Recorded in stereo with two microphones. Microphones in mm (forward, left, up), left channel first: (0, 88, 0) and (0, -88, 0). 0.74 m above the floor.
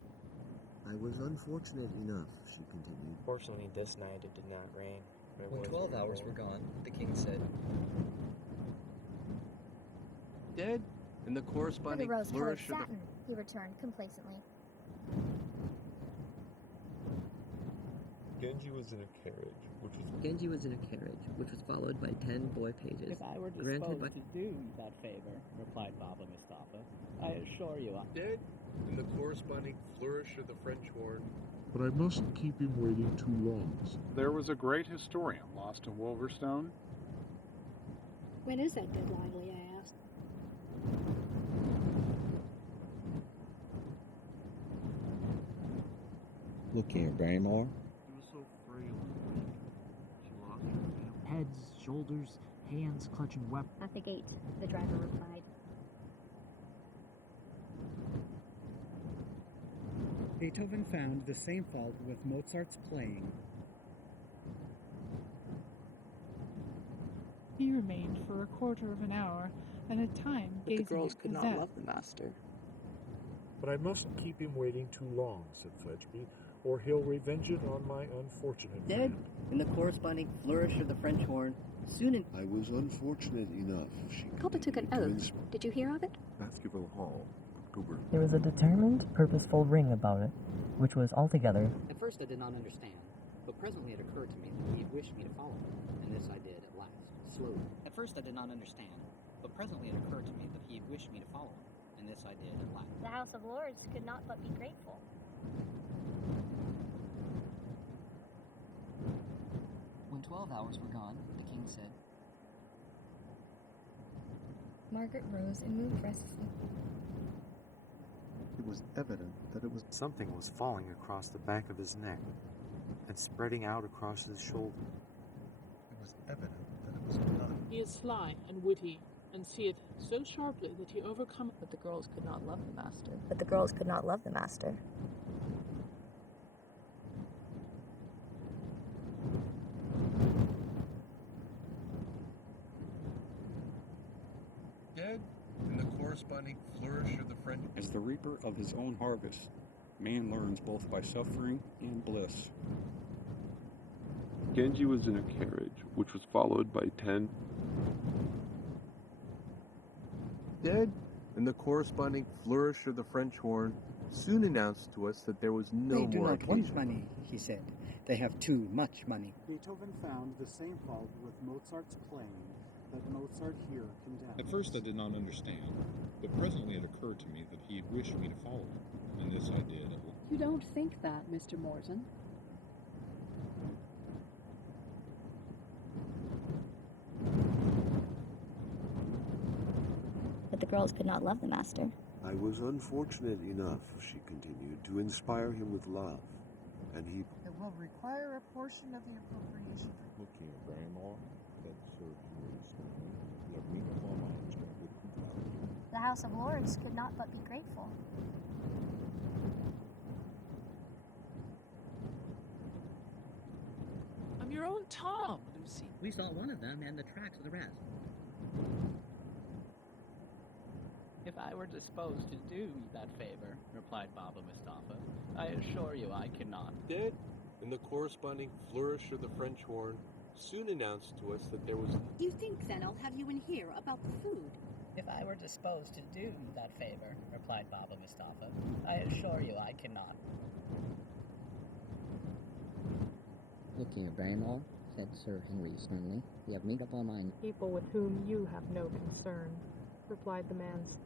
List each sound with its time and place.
0.8 s a man speaking: 20° left (ahead or behind)
3.3 s a man speaking: 35° left (ahead or behind)
5.5 s a man speaking: 70° left (ahead or behind)
10.6 s a man speaking: 5° left (ahead or behind)
11.9 s a woman speaking: 20° right (ahead or behind)
18.4 s a man speaking: 50° left (ahead or behind)
20.2 s a man speaking: 60° left (ahead or behind)
23.1 s a man speaking: 10° right (ahead or behind)
28.1 s a man speaking: 75° right (ahead or behind)
31.7 s a man speaking: centre (ahead or behind)
34.1 s a man speaking: 5° left (ahead or behind)
38.5 s a woman speaking: 45° left (ahead or behind)
46.7 s a man speaking: 65° left (ahead or behind)
48.1 s a man speaking: 5° left (ahead or behind)
51.2 s a man speaking: centre (ahead or behind)
53.8 s a woman speaking: 10° left (ahead or behind)
60.4 s a man speaking: 80° left
67.6 s a woman speaking: 35° left (ahead or behind)
70.7 s a woman speaking: 60° left (ahead or behind)
73.6 s a man speaking: 15° left (ahead or behind)
78.9 s a man speaking: 45° left (ahead or behind)
82.3 s a man speaking: 55° left (ahead or behind)
84.4 s a woman speaking: 5° left (ahead or behind)
86.4 s a man speaking: 10° left (ahead or behind)
88.1 s a man speaking: 15° right (ahead or behind)
91.9 s a man speaking: 50° right (ahead or behind)
97.8 s a man speaking: 35° left (ahead or behind)
103.0 s a woman speaking: 5° right (ahead or behind)
110.1 s a man speaking: 25° right (ahead or behind)
114.9 s a woman speaking: 60° left (ahead or behind)
118.6 s a man speaking: 20° right (ahead or behind)
119.9 s a man speaking: 15° left (ahead or behind)
125.9 s a man speaking: 80° left
127.7 s a woman speaking: 35° left (ahead or behind)
131.6 s a woman speaking: 25° right (ahead or behind)
133.3 s a woman speaking: 15° right (ahead or behind)
144.9 s a man speaking: 75° left (ahead or behind)
147.8 s a man speaking: 50° left (ahead or behind)
154.6 s a man speaking: 10° left (ahead or behind)
160.6 s a man speaking: 20° left (ahead or behind)
165.9 s a man speaking: 50° right (ahead or behind)
169.5 s a man speaking: 25° right (ahead or behind)
174.4 s a man speaking: 40° left (ahead or behind)
180.2 s a woman speaking: 60° left (ahead or behind)
190.5 s a woman speaking: 35° left (ahead or behind)
192.2 s a man speaking: 15° left (ahead or behind)
197.4 s a woman speaking: 20° right (ahead or behind)
200.2 s a man speaking: 15° right (ahead or behind)
205.9 s a woman speaking: 20° left (ahead or behind)
214.4 s a woman speaking: 5° left (ahead or behind)
216.0 s a man speaking: 65° left (ahead or behind)
221.2 s a man speaking: 5° left (ahead or behind)
226.9 s a man speaking: 35° right (ahead or behind)
232.2 s a woman speaking: 55° left (ahead or behind)
235.0 s a man speaking: 55° left (ahead or behind)
243.8 s a man speaking: 25° right (ahead or behind)
247.4 s a woman speaking: 10° left (ahead or behind)